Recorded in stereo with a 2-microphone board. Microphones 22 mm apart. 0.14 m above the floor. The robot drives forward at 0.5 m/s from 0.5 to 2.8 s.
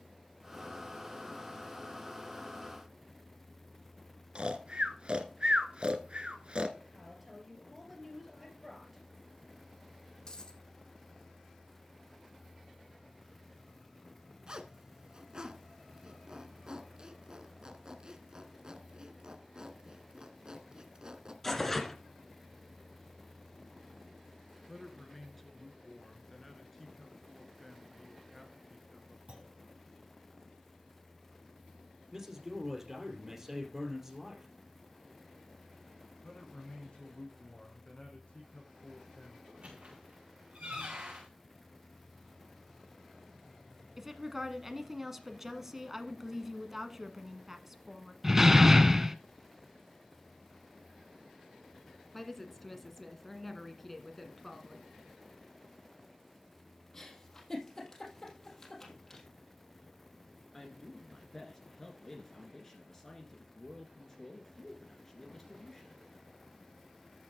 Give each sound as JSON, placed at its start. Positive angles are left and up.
{"t": 4.3, "sound": "snoring", "side_deg": -50, "distance_m": 1.1}
{"t": 7.0, "sound": "a woman speaking", "side_deg": 5, "distance_m": 3.0}
{"t": 10.3, "sound": "a dropped coin", "side_deg": 35, "distance_m": 1.5}
{"t": 14.5, "sound": "a zipper", "side_deg": -35, "distance_m": 1.0}
{"t": 21.4, "sound": "tearing paper", "side_deg": 10, "distance_m": 1.3}
{"t": 24.7, "sound": "a man speaking", "side_deg": 5, "distance_m": 2.0}
{"t": 29.3, "sound": "a clunk", "side_deg": -70, "distance_m": 5.0}
{"t": 32.1, "sound": "a man speaking", "side_deg": -10, "distance_m": 2.5}
{"t": 36.2, "sound": "a man speaking", "side_deg": 70, "distance_m": 7.0}
{"t": 39.5, "sound": "a squeak", "side_deg": -60, "distance_m": 4.5}
{"t": 44.0, "sound": "a woman speaking", "side_deg": -15, "distance_m": 1.2}
{"t": 48.2, "sound": "a door slam", "side_deg": -15, "distance_m": 0.7}
{"t": 52.1, "sound": "a woman speaking", "side_deg": 10, "distance_m": 1.8}
{"t": 56.9, "sound": "a giggle", "side_deg": 30, "distance_m": 3.5}
{"t": 60.5, "sound": "a man speaking", "side_deg": 15, "distance_m": 2.0}